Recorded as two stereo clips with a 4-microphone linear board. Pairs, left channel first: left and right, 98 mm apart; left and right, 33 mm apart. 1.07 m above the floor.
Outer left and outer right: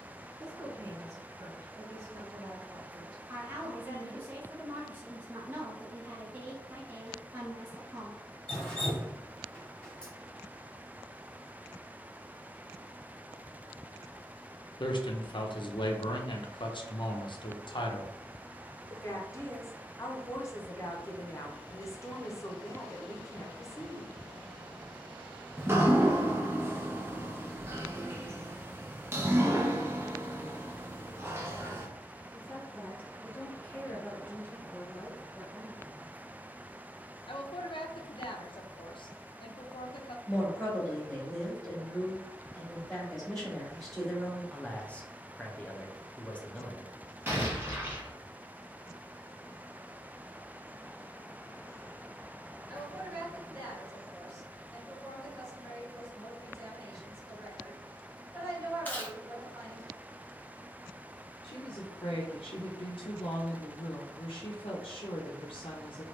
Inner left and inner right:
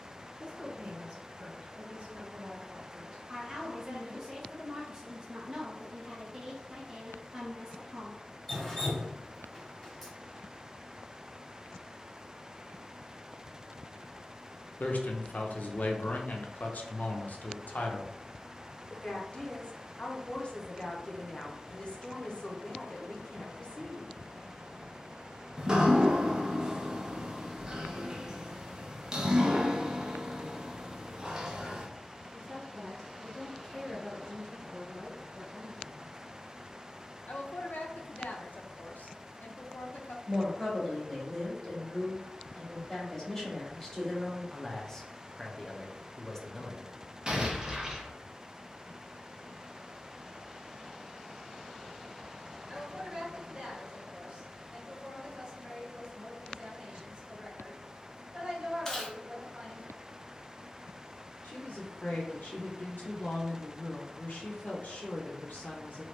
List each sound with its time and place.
0.4 s a woman speaking: 45° right (ahead or behind), 1.8 m
3.3 s a woman speaking: 20° right (ahead or behind), 0.6 m
8.5 s dripping: 10° left (ahead or behind), 1.6 m
14.8 s a man speaking: 60° left (ahead or behind), 0.6 m
18.9 s a woman speaking: 35° left (ahead or behind), 0.7 m
25.6 s dripping: 25° right (ahead or behind), 0.6 m
32.3 s a woman speaking: 20° left (ahead or behind), 1.7 m
37.3 s a woman speaking: 65° left (ahead or behind), 0.6 m
40.3 s a woman speaking: centre (ahead or behind), 1.4 m
44.5 s a man speaking: 15° left (ahead or behind), 0.6 m
47.3 s an explosion: 25° right (ahead or behind), 0.8 m
52.7 s a woman speaking: 35° right (ahead or behind), 1.6 m
58.9 s chewing: 20° left (ahead or behind), 0.8 m
61.4 s a woman speaking: 70° left (ahead or behind), 0.6 m